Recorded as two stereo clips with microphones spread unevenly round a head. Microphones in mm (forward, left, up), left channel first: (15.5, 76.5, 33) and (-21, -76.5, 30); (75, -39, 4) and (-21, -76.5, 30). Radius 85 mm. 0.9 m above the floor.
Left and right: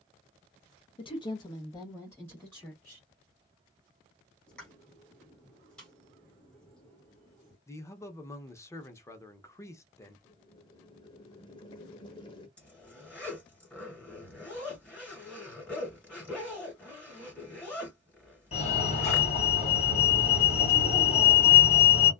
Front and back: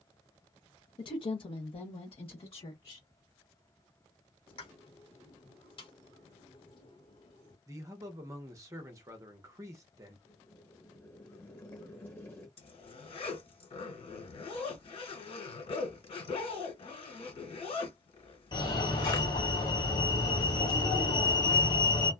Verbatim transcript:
The two gentlemen then went into the church. The hubbub among the servants rather increased then.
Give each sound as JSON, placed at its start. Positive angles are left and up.
{"t": 1.0, "sound": "a woman speaking", "azimuth_deg": 25, "distance_m": 0.5}
{"t": 4.5, "sound": "a pop", "azimuth_deg": -10, "distance_m": 1.3}
{"t": 7.7, "sound": "a man speaking", "azimuth_deg": 135, "distance_m": 0.6}
{"t": 10.2, "sound": "boiling", "azimuth_deg": 105, "distance_m": 0.6}
{"t": 12.6, "sound": "a zipper", "azimuth_deg": -5, "distance_m": 1.8}
{"t": 18.5, "sound": "a fire alarm", "azimuth_deg": 40, "distance_m": 1.8}